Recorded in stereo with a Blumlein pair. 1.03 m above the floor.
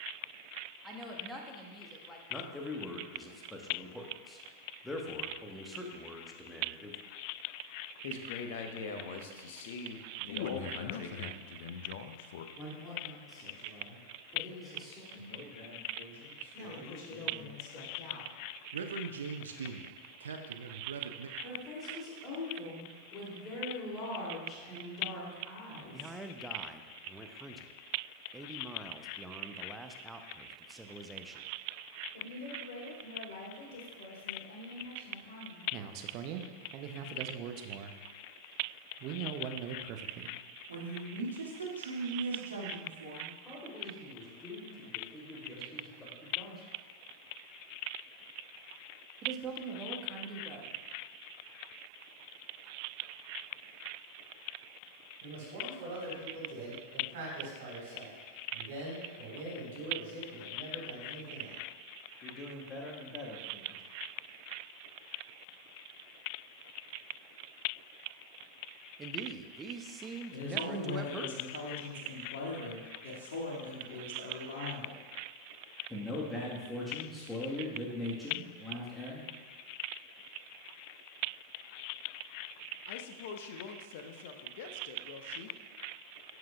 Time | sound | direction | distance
0.8 | a woman speaking | 10° left | 1.4 m
2.3 | a man speaking | 10° left | 1.3 m
8.0 | a man speaking | 55° left | 1.0 m
10.3 | a man speaking | 55° left | 0.6 m
12.6 | a man speaking | 20° left | 2.5 m
15.1 | a man speaking | 50° left | 3.5 m
16.5 | a man speaking | 35° left | 3.5 m
18.7 | a man speaking | 65° right | 0.5 m
21.4 | a woman speaking | 30° left | 3 m
25.9 | a man speaking | 10° right | 0.7 m
32.1 | a woman speaking | 55° left | 3.5 m
35.7 | a man speaking | 40° right | 0.7 m
40.7 | a woman speaking | 70° right | 2 m
43.5 | a man speaking | 10° left | 3 m
49.2 | a woman speaking | 30° right | 1.4 m
55.2 | a man speaking | 55° right | 4 m
62.2 | a man speaking | 30° left | 1.5 m
69.0 | a man speaking | 20° right | 0.8 m
70.3 | a woman speaking | 60° left | 2 m
75.9 | a man speaking | 10° left | 1.4 m
82.9 | a woman speaking | 55° left | 0.8 m